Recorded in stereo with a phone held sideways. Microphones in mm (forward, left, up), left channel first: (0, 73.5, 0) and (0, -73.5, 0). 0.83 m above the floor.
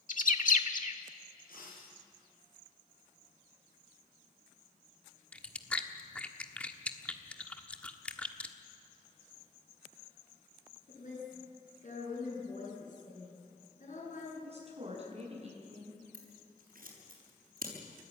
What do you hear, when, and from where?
0.1 s a bird: 65° left (ahead or behind), 1.4 m
1.4 s a dropped coin: 80° left, 6.5 m
5.3 s chewing: 10° left (ahead or behind), 1.3 m
10.9 s a woman speaking: 60° left (ahead or behind), 8.5 m
14.4 s a woman speaking: 45° right (ahead or behind), 7.5 m
16.1 s scissors: 85° right, 7 m